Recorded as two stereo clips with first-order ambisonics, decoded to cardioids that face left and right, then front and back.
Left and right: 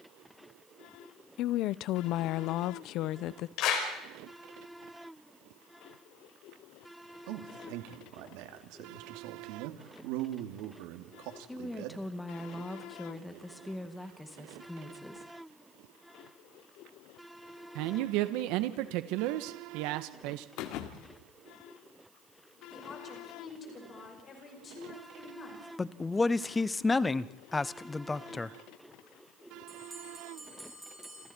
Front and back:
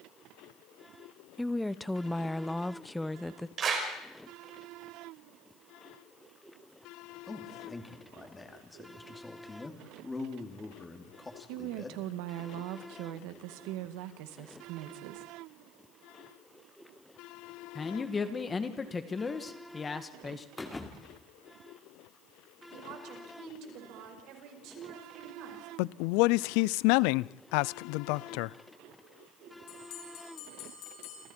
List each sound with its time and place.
1.4 s a woman speaking: 90° left, 0.6 m
3.6 s a clap: 120° left, 4.5 m
7.3 s a man speaking: 80° right, 2.5 m
11.5 s a woman speaking: 175° left, 2.0 m
17.8 s a man speaking: 75° right, 1.4 m
20.6 s a thud: 85° left, 2 m
22.7 s a woman speaking: 155° left, 5.5 m
25.8 s a man speaking: 10° left, 0.6 m
29.7 s a bell: 5° right, 6 m